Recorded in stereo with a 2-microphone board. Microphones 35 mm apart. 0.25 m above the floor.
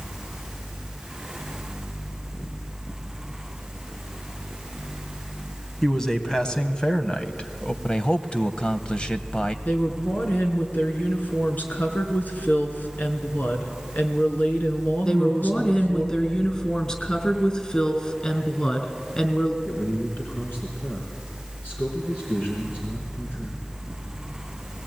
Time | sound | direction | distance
5.8 | a man speaking | 15° left (ahead or behind) | 1.8 m
7.8 | a man speaking | 30° left (ahead or behind) | 1.0 m
9.7 | a woman speaking | 55° left (ahead or behind) | 3.5 m
15.1 | a woman speaking | 25° left (ahead or behind) | 3.5 m
19.6 | a man speaking | 65° left (ahead or behind) | 4 m